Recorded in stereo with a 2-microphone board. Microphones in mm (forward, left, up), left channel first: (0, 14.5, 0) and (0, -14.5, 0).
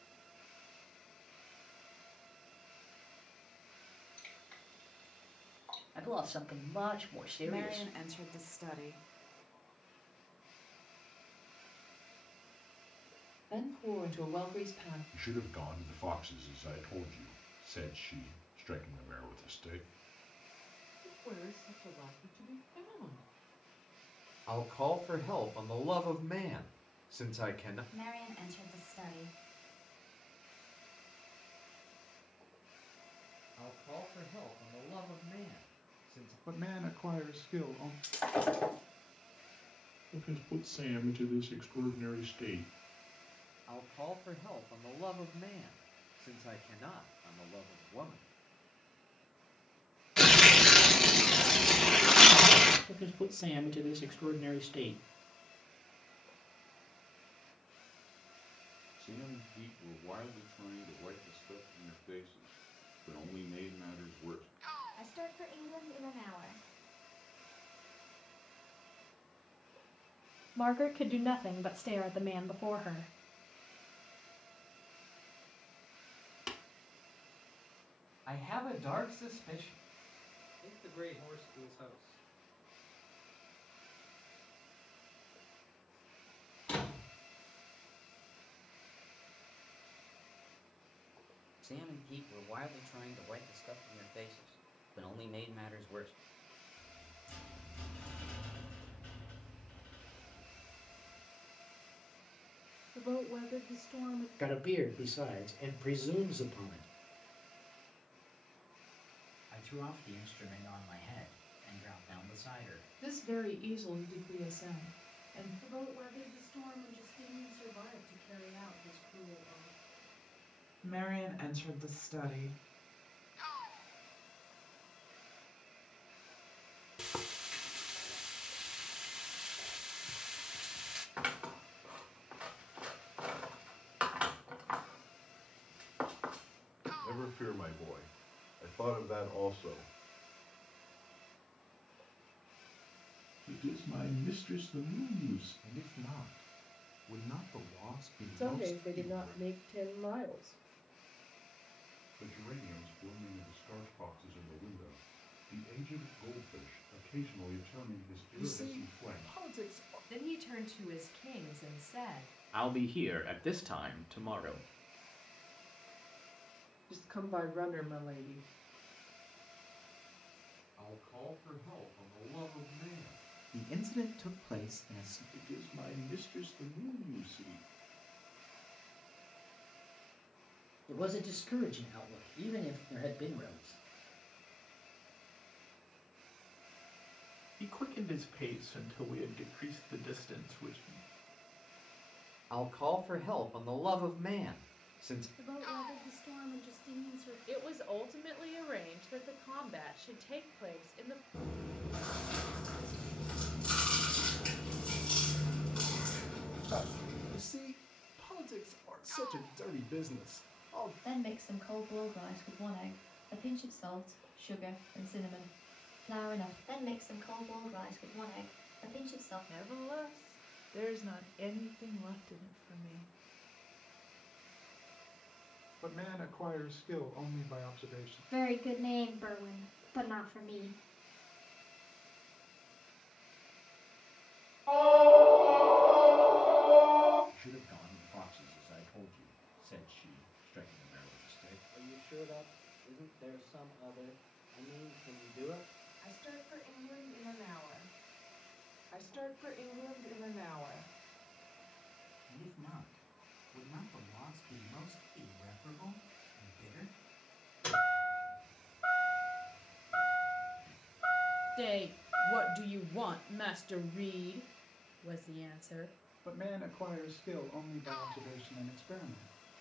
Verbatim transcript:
I pull out something much more serious. Marion entered the study. Then pour into a well-greased pan. You should have gone to the foxes as I told you, said she, striking the mare with a stick. But where is such a lackey to be found? I'll call for help on the love of man, since I cannot. Marion entered the study. I'll call for help on the love of man, since. But man acquires skill. Oh. What has put Sam into this extraordinary state? I'll call for help on the love of man, since I cannot on the love of woman. What has put Sam into this extraordinary state? Sam and Pete were wildly trying to wipe the stuff from their faces, but only made matters worse. I start for England in an hour. Margaret could do nothing but stare at the man before her. I have a dark suspicion. Take the gray horse to his house. Sam and Pete were wildly trying to wipe the stuff from their faces, but only made matters worse. The boat weathered the storm. It got a beard, besides, and presumes upon it. I threw off the instrument on my head and dropped down beside her. This very easily did we ascend, and the boat weathered the storm, and Justinian survived to carry out his cruel oath. Marion entered the study. Never fear, my boy. I thought of that also. It is my mistress the Muse. And if not, would not the Wasp be Some most days they did not make ten miles. The geraniums blooming in the starch boxes in the window. The aged goldfish occasionally turning his iridescent flame. Politics. Then he turned to his kings and said, I'll be here at this time tomorrow. Just come by runner, my lady. I'll call for help on the love of man. The incident took place in a... It is my mistress the moon, you see. It was a discouraging outlook, even if there had been roads. He quickened his pace until we had decreased the distance which he... I'll call for help on the love of man, since... The boat weathered the storm and Justinian survived. It was ultimately arranged that the combat should take place in the... You see, politics are such a dirty business. I'll... Then mix some cold boiled rice with one egg, a pinch of salt, sugar, and cinnamon. Flour enough. Then mix some cold boiled rice with one egg, a pinch of salt. Nevertheless, there's not anything left in it for me. But man acquires skill only by observation. Very good name, Berwin, but not for me. You should have gone to the foxes as I told you, said she, striking the mare with a stick. Are you sure that isn't there some other... I mean, can you do it? I start for England in an hour. I start for England in an hour. And if not, would not the loss be most irreparable and bitter? Say, what do you want, Master Reed? Was the answer. But man acquires skill only by observation and experiment.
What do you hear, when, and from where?
4.2 s dripping: 60° left (ahead or behind), 1.7 m
6.0 s a man speaking: 35° right (ahead or behind), 1.0 m
7.4 s a woman speaking: centre (ahead or behind), 0.7 m
13.5 s a woman speaking: 55° left (ahead or behind), 1.9 m
15.1 s a man speaking: 15° right (ahead or behind), 1.3 m
21.0 s a woman speaking: 60° left (ahead or behind), 2.5 m
24.5 s a man speaking: 20° left (ahead or behind), 0.9 m
27.9 s a woman speaking: 5° right (ahead or behind), 1.5 m
33.6 s a man speaking: 40° left (ahead or behind), 2.5 m
36.5 s a man speaking: 20° right (ahead or behind), 0.6 m
38.0 s breaking glass: 60° left (ahead or behind), 1.0 m
40.1 s a man speaking: 10° right (ahead or behind), 1.2 m
43.7 s a man speaking: 25° left (ahead or behind), 0.6 m
50.2 s tearing paper: 15° left (ahead or behind), 0.5 m
52.9 s a man speaking: 20° left (ahead or behind), 0.8 m
59.0 s a man speaking: 25° left (ahead or behind), 0.7 m
65.0 s a woman speaking: 15° left (ahead or behind), 1.3 m
70.6 s a woman speaking: 15° left (ahead or behind), 0.6 m
76.5 s tapping: 10° right (ahead or behind), 0.9 m
78.3 s a man speaking: 30° left (ahead or behind), 1.8 m
80.6 s a man speaking: 55° left (ahead or behind), 1.3 m
86.7 s a door slam: 55° left (ahead or behind), 3 m
91.6 s a man speaking: 5° right (ahead or behind), 0.8 m
96.8 s a rattle: 55° left (ahead or behind), 1.7 m
103.0 s a woman speaking: centre (ahead or behind), 1.2 m
104.4 s a man speaking: 45° left (ahead or behind), 1.2 m
109.5 s a man speaking: 70° left (ahead or behind), 2.5 m
113.0 s a woman speaking: 50° left (ahead or behind), 1.9 m
115.6 s a woman speaking: 45° left (ahead or behind), 2.5 m
120.8 s a woman speaking: 50° left (ahead or behind), 3 m
127.0 s frying: 15° right (ahead or behind), 0.5 m
131.2 s scissors: 45° right (ahead or behind), 0.9 m
137.0 s a man speaking: 55° left (ahead or behind), 1.3 m
143.5 s a man speaking: 50° left (ahead or behind), 2.5 m
145.6 s a man speaking: 10° right (ahead or behind), 0.7 m
148.4 s a woman speaking: 5° left (ahead or behind), 1.3 m
152.2 s a man speaking: 55° left (ahead or behind), 3 m
158.4 s a man speaking: 25° right (ahead or behind), 0.7 m
160.1 s a woman speaking: centre (ahead or behind), 1.1 m
162.5 s a man speaking: 20° right (ahead or behind), 0.6 m
166.9 s a woman speaking: 35° right (ahead or behind), 0.9 m
170.8 s a man speaking: 50° left (ahead or behind), 3 m
173.5 s a man speaking: 20° left (ahead or behind), 1.0 m
175.3 s a man speaking: 60° left (ahead or behind), 1.4 m
180.9 s a man speaking: 30° left (ahead or behind), 0.9 m
187.6 s a man speaking: 55° left (ahead or behind), 2.5 m
190.9 s a snare drum: 40° left (ahead or behind), 1.0 m
192.5 s a man speaking: 25° right (ahead or behind), 0.8 m
195.4 s a woman speaking: 20° right (ahead or behind), 1.0 m
197.5 s a woman speaking: 10° right (ahead or behind), 0.7 m
201.3 s chewing: 45° left (ahead or behind), 1.8 m
207.3 s a man speaking: 25° left (ahead or behind), 1.0 m
211.0 s a woman speaking: 60° left (ahead or behind), 2.5 m
216.7 s a woman speaking: 55° left (ahead or behind), 1.5 m
219.5 s a woman speaking: 20° right (ahead or behind), 0.7 m
225.8 s a man speaking: 50° left (ahead or behind), 1.2 m
228.3 s a woman speaking: 45° left (ahead or behind), 1.2 m
234.7 s a scream: 20° right (ahead or behind), 0.7 m
237.3 s a man speaking: 55° left (ahead or behind), 2.5 m
241.7 s a man speaking: 20° right (ahead or behind), 1.1 m
246.0 s a woman speaking: 65° left (ahead or behind), 2.5 m
248.9 s a woman speaking: 50° left (ahead or behind), 1.3 m
252.3 s a man speaking: 60° left (ahead or behind), 2 m
257.6 s a chime: 70° left (ahead or behind), 3.5 m
261.6 s a woman speaking: centre (ahead or behind), 0.6 m
266.2 s a man speaking: 30° left (ahead or behind), 1.3 m